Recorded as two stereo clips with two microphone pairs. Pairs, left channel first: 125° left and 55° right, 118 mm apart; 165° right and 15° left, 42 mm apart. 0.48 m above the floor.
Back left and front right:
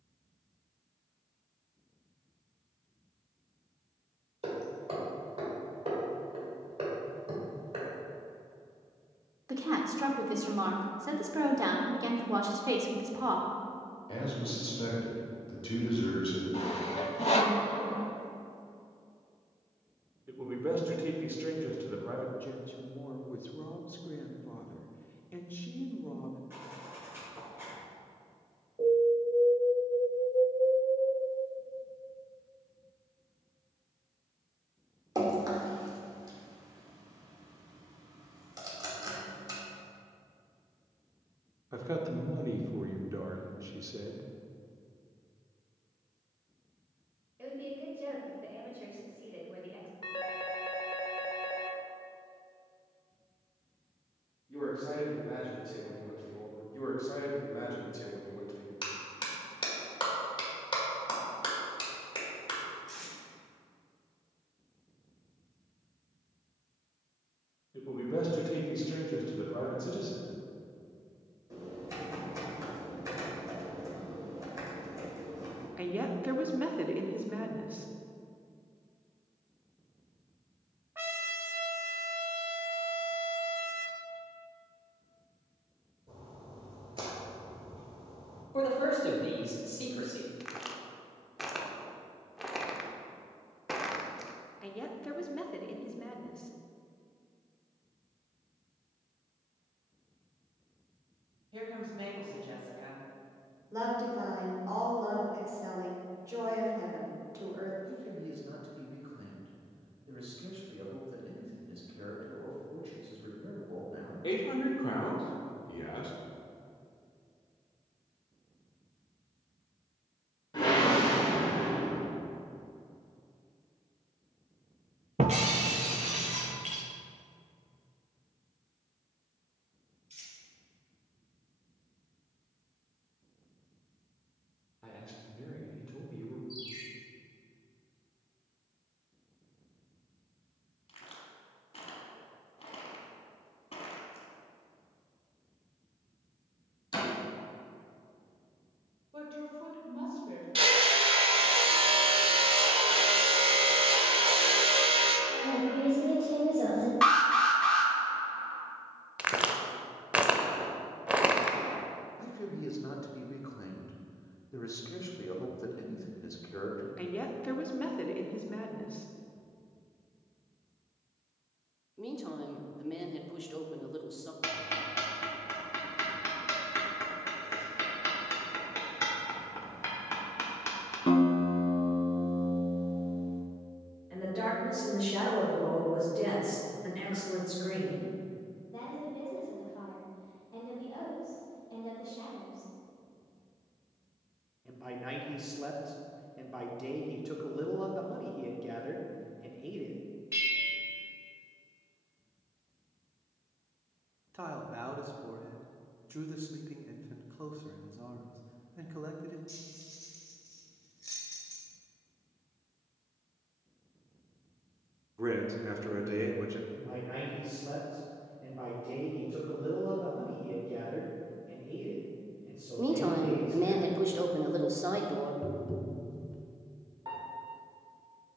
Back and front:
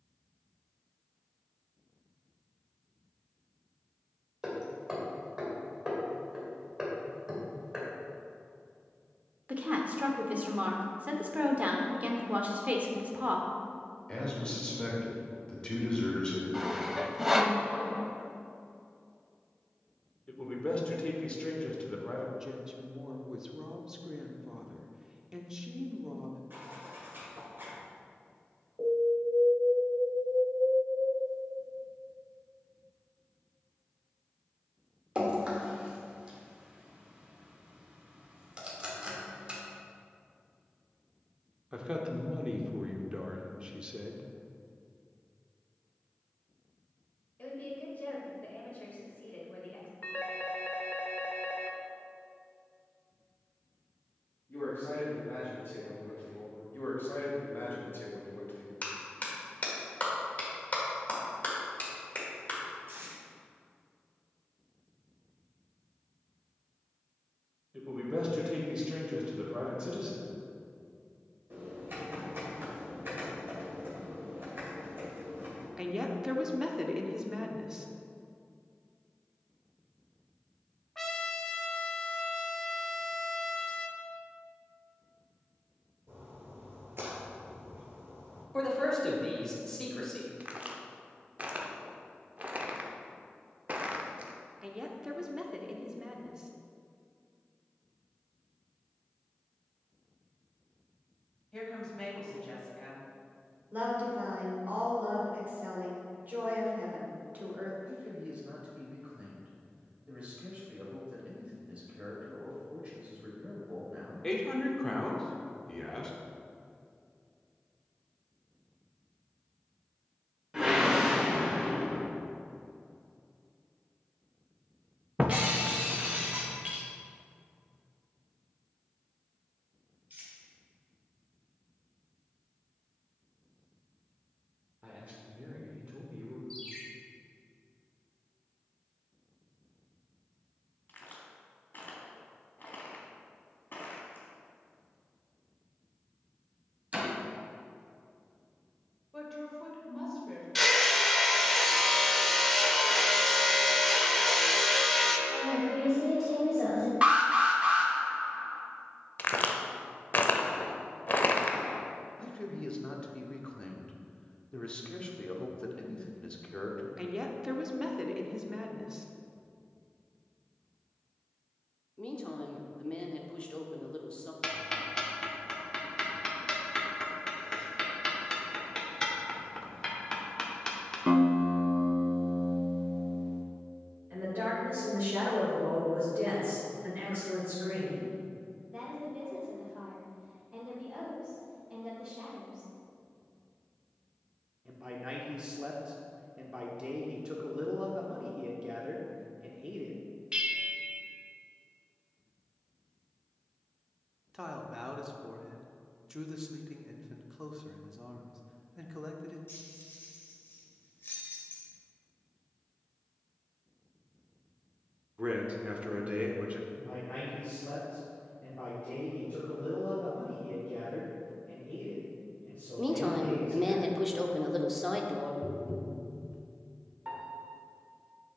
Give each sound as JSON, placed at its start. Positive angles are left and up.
{"t": 4.4, "sound": "hammering", "azimuth_deg": -55, "distance_m": 1.7}
{"t": 9.5, "sound": "a woman speaking", "azimuth_deg": -10, "distance_m": 0.9}
{"t": 14.1, "sound": "a man speaking", "azimuth_deg": 135, "distance_m": 1.9}
{"t": 16.5, "sound": "sawing", "azimuth_deg": 95, "distance_m": 0.7}
{"t": 20.3, "sound": "a man speaking", "azimuth_deg": -120, "distance_m": 1.1}
{"t": 22.4, "sound": "a woman speaking", "azimuth_deg": 75, "distance_m": 0.7}
{"t": 26.5, "sound": "a zipper", "azimuth_deg": 10, "distance_m": 2.0}
{"t": 28.8, "sound": "an alarm", "azimuth_deg": -35, "distance_m": 2.0}
{"t": 35.1, "sound": "dripping", "azimuth_deg": -30, "distance_m": 1.5}
{"t": 41.7, "sound": "a man speaking", "azimuth_deg": -30, "distance_m": 0.8}
{"t": 47.4, "sound": "a woman speaking", "azimuth_deg": -125, "distance_m": 1.5}
{"t": 50.0, "sound": "a phone ringing", "azimuth_deg": 165, "distance_m": 0.8}
{"t": 54.5, "sound": "a man speaking", "azimuth_deg": -150, "distance_m": 2.5}
{"t": 56.7, "sound": "a man speaking", "azimuth_deg": -175, "distance_m": 1.7}
{"t": 58.8, "sound": "a clap", "azimuth_deg": 160, "distance_m": 1.7}
{"t": 62.9, "sound": "tape being pulled", "azimuth_deg": 35, "distance_m": 2.0}
{"t": 67.7, "sound": "a man speaking", "azimuth_deg": 80, "distance_m": 2.0}
{"t": 71.5, "sound": "typing on a keyboard", "azimuth_deg": 0, "distance_m": 2.0}
{"t": 75.8, "sound": "a woman speaking", "azimuth_deg": -25, "distance_m": 0.7}
{"t": 81.0, "sound": "a trumpet", "azimuth_deg": -100, "distance_m": 0.8}
{"t": 86.1, "sound": "a splash", "azimuth_deg": -10, "distance_m": 2.5}
{"t": 88.5, "sound": "a man speaking", "azimuth_deg": 120, "distance_m": 1.9}
{"t": 90.4, "sound": "a crack", "azimuth_deg": 30, "distance_m": 0.7}
{"t": 94.6, "sound": "a woman speaking", "azimuth_deg": 50, "distance_m": 0.7}
{"t": 101.5, "sound": "a woman speaking", "azimuth_deg": -95, "distance_m": 2.5}
{"t": 103.7, "sound": "a woman speaking", "azimuth_deg": -5, "distance_m": 1.8}
{"t": 107.8, "sound": "a man speaking", "azimuth_deg": -40, "distance_m": 2.5}
{"t": 114.2, "sound": "a man speaking", "azimuth_deg": 130, "distance_m": 0.9}
{"t": 120.5, "sound": "a whoosh", "azimuth_deg": 85, "distance_m": 1.7}
{"t": 125.2, "sound": "breaking glass", "azimuth_deg": -45, "distance_m": 1.6}
{"t": 130.1, "sound": "a dropped coin", "azimuth_deg": -30, "distance_m": 2.5}
{"t": 134.8, "sound": "a man speaking", "azimuth_deg": 40, "distance_m": 1.1}
{"t": 136.5, "sound": "a ringtone", "azimuth_deg": -95, "distance_m": 1.6}
{"t": 140.9, "sound": "a crack", "azimuth_deg": 155, "distance_m": 1.6}
{"t": 146.9, "sound": "a door slam", "azimuth_deg": 75, "distance_m": 1.8}
{"t": 149.1, "sound": "a woman speaking", "azimuth_deg": -80, "distance_m": 1.5}
{"t": 150.6, "sound": "hammering", "azimuth_deg": -85, "distance_m": 0.6}
{"t": 155.3, "sound": "a woman speaking", "azimuth_deg": -80, "distance_m": 1.6}
{"t": 157.0, "sound": "an alarm", "azimuth_deg": 45, "distance_m": 1.1}
{"t": 159.2, "sound": "a crack", "azimuth_deg": -130, "distance_m": 0.6}
{"t": 162.2, "sound": "a man speaking", "azimuth_deg": 160, "distance_m": 0.9}
{"t": 167.0, "sound": "a woman speaking", "azimuth_deg": 65, "distance_m": 0.7}
{"t": 172.0, "sound": "a woman speaking", "azimuth_deg": -140, "distance_m": 0.8}
{"t": 174.4, "sound": "ticking", "azimuth_deg": 155, "distance_m": 1.0}
{"t": 181.1, "sound": "a guitar", "azimuth_deg": 85, "distance_m": 1.6}
{"t": 184.1, "sound": "a woman speaking", "azimuth_deg": 30, "distance_m": 2.0}
{"t": 188.7, "sound": "a woman speaking", "azimuth_deg": 80, "distance_m": 2.5}
{"t": 194.7, "sound": "a man speaking", "azimuth_deg": 20, "distance_m": 0.8}
{"t": 200.3, "sound": "a bell", "azimuth_deg": -25, "distance_m": 0.8}
{"t": 204.3, "sound": "a man speaking", "azimuth_deg": -45, "distance_m": 0.7}
{"t": 209.5, "sound": "keys jangling", "azimuth_deg": -175, "distance_m": 1.5}
{"t": 215.2, "sound": "a man speaking", "azimuth_deg": -15, "distance_m": 0.8}
{"t": 216.7, "sound": "a man speaking", "azimuth_deg": -120, "distance_m": 2.5}
{"t": 222.8, "sound": "a woman speaking", "azimuth_deg": -70, "distance_m": 0.7}
{"t": 225.4, "sound": "tapping", "azimuth_deg": 30, "distance_m": 0.8}
{"t": 227.1, "sound": "a piano", "azimuth_deg": -30, "distance_m": 2.0}